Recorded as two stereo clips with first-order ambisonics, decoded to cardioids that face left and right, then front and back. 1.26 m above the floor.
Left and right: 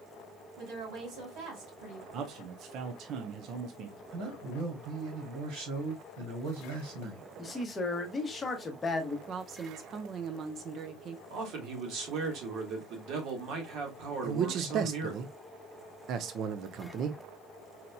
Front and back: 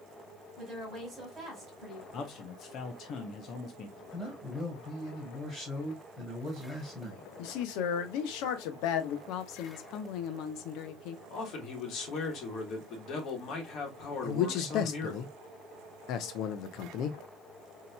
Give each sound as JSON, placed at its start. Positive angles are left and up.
{"t": 0.6, "sound": "a woman speaking", "azimuth_deg": -110, "distance_m": 3.0}
{"t": 2.1, "sound": "a man speaking", "azimuth_deg": -50, "distance_m": 0.6}
{"t": 4.1, "sound": "a man speaking", "azimuth_deg": -75, "distance_m": 3.0}
{"t": 7.4, "sound": "a man speaking", "azimuth_deg": 15, "distance_m": 0.8}
{"t": 9.3, "sound": "a woman speaking", "azimuth_deg": -35, "distance_m": 0.6}
{"t": 11.3, "sound": "a man speaking", "azimuth_deg": -50, "distance_m": 1.3}
{"t": 14.2, "sound": "a man speaking", "azimuth_deg": -40, "distance_m": 0.5}